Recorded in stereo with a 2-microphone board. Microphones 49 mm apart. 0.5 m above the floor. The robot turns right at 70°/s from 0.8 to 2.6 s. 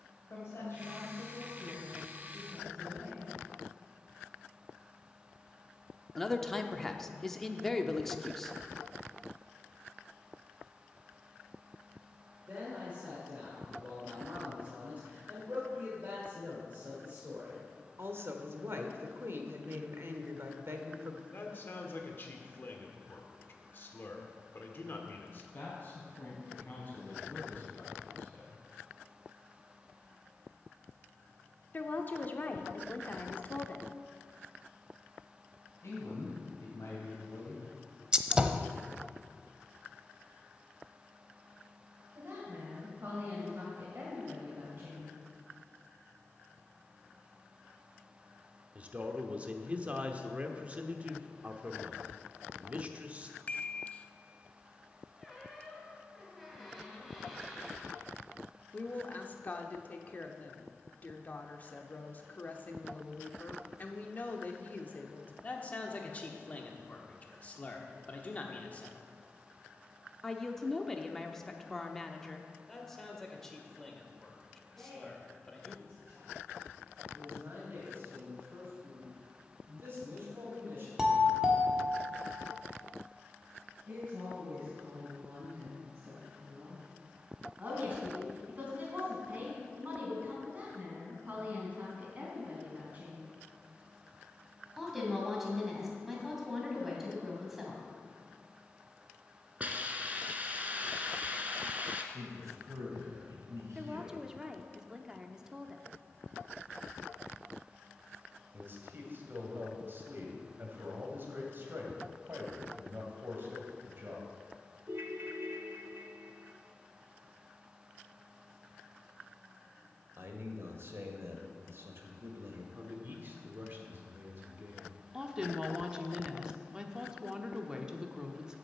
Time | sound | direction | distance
0.3 | a woman speaking | 70° left | 2.5 m
6.2 | a man speaking | 5° left (ahead or behind) | 0.7 m
12.5 | a man speaking | 35° right (ahead or behind) | 2 m
18.0 | a woman speaking | 50° right (ahead or behind) | 1.2 m
21.3 | a man speaking | 45° left (ahead or behind) | 1.4 m
25.5 | a man speaking | 35° left (ahead or behind) | 4 m
31.7 | a woman speaking | 35° left (ahead or behind) | 0.9 m
35.8 | a man speaking | 55° left (ahead or behind) | 2.5 m
38.1 | a gunshot | 20° right (ahead or behind) | 0.6 m
42.1 | a woman speaking | 50° right (ahead or behind) | 2.5 m
48.8 | a man speaking | 30° right (ahead or behind) | 1.0 m
53.5 | a chime | 25° left (ahead or behind) | 0.6 m
55.2 | a squeak | centre (ahead or behind) | 2.5 m
58.7 | a woman speaking | 35° left (ahead or behind) | 0.9 m
65.4 | a man speaking | 30° left (ahead or behind) | 1.2 m
70.2 | a woman speaking | 10° left (ahead or behind) | 0.7 m
72.7 | a man speaking | 10° left (ahead or behind) | 1.6 m
74.7 | a woman speaking | 40° right (ahead or behind) | 4 m
77.1 | a man speaking | 45° right (ahead or behind) | 3.5 m
81.0 | a doorbell | 15° right (ahead or behind) | 1.4 m
83.9 | a woman speaking | 25° right (ahead or behind) | 2.5 m
87.6 | a woman speaking | 35° right (ahead or behind) | 3.5 m
90.5 | a woman speaking | 35° right (ahead or behind) | 4 m
94.8 | a woman speaking | 5° right (ahead or behind) | 2.5 m
99.6 | a hiss | 30° right (ahead or behind) | 1.0 m
102.1 | a man speaking | 75° right (ahead or behind) | 3 m
103.8 | a woman speaking | 15° right (ahead or behind) | 0.7 m
108.5 | a man speaking | 45° right (ahead or behind) | 2 m
114.9 | a ringtone | 50° right (ahead or behind) | 0.6 m
120.2 | a man speaking | 55° right (ahead or behind) | 1.5 m
122.7 | a man speaking | 40° right (ahead or behind) | 1.5 m
125.1 | a woman speaking | 15° right (ahead or behind) | 1.0 m